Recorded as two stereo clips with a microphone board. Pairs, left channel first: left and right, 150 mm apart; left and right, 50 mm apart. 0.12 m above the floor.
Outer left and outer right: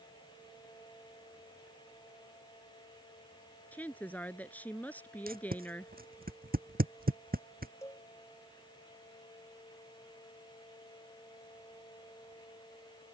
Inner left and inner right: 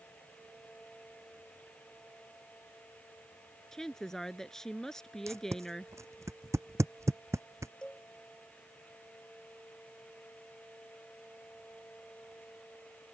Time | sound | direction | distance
3.7 | a woman speaking | 10° left (ahead or behind) | ?
5.3 | tape being pulled | 80° right | ?
7.8 | a cowbell | 20° left (ahead or behind) | ?